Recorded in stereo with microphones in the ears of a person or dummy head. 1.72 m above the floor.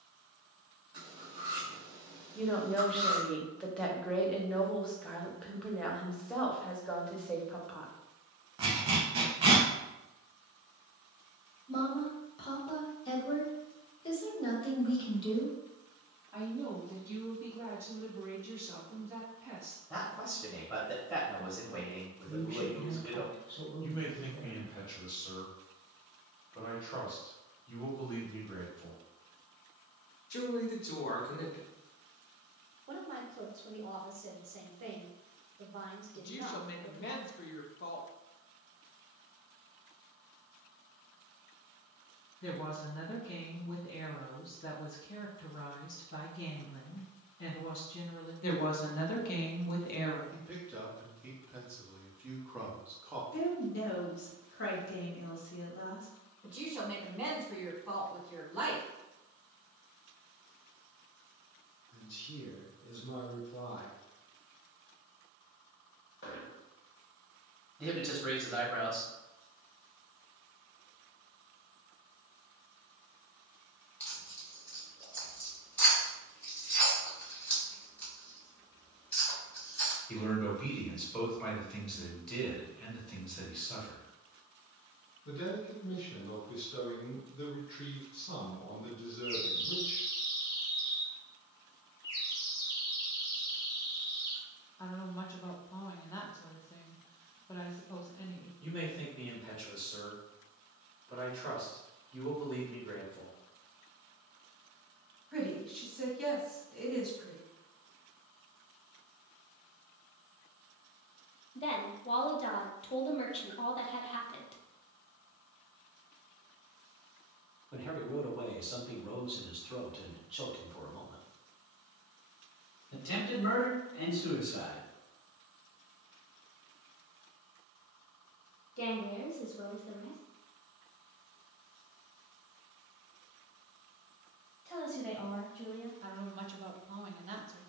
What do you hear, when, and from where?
0.9 s cutlery clinking: 30° right (ahead or behind), 1.2 m
2.4 s a woman speaking: 5° left (ahead or behind), 0.6 m
8.6 s a zipper: 30° right (ahead or behind), 0.6 m
11.7 s a woman speaking: 30° left (ahead or behind), 1.0 m
16.3 s a woman speaking: 15° right (ahead or behind), 1.1 m
19.9 s a man speaking: 10° left (ahead or behind), 0.8 m
22.2 s a man speaking: 5° right (ahead or behind), 1.2 m
23.8 s a man speaking: 20° left (ahead or behind), 1.2 m
30.3 s a man speaking: 45° left (ahead or behind), 0.5 m
32.9 s a woman speaking: 40° right (ahead or behind), 0.5 m
36.1 s a woman speaking: 65° left (ahead or behind), 0.5 m
42.4 s a woman speaking: 70° left (ahead or behind), 1.4 m
48.4 s a woman speaking: 55° left (ahead or behind), 0.7 m
50.3 s a man speaking: 10° right (ahead or behind), 0.7 m
53.3 s a woman speaking: 70° left (ahead or behind), 0.8 m
56.4 s a woman speaking: 5° right (ahead or behind), 1.3 m
61.9 s a man speaking: 80° left, 1.1 m
66.2 s a dropped coin: 50° left (ahead or behind), 1.5 m
67.8 s a man speaking: 5° left (ahead or behind), 0.8 m
74.0 s tearing paper: 10° left (ahead or behind), 1.2 m
80.1 s a man speaking: 5° left (ahead or behind), 1.2 m
85.2 s a man speaking: 80° left, 1.3 m
89.2 s a bird: 20° left (ahead or behind), 1.2 m
94.8 s a woman speaking: 20° left (ahead or behind), 0.6 m
98.6 s a man speaking: 20° right (ahead or behind), 1.0 m
105.3 s a woman speaking: centre (ahead or behind), 1.4 m
111.5 s a woman speaking: 35° left (ahead or behind), 0.6 m
117.7 s a man speaking: 5° right (ahead or behind), 1.3 m
122.9 s a man speaking: 85° left, 1.2 m
128.8 s a woman speaking: 50° left (ahead or behind), 1.1 m
134.7 s a woman speaking: centre (ahead or behind), 1.3 m
136.0 s a woman speaking: 45° right (ahead or behind), 0.5 m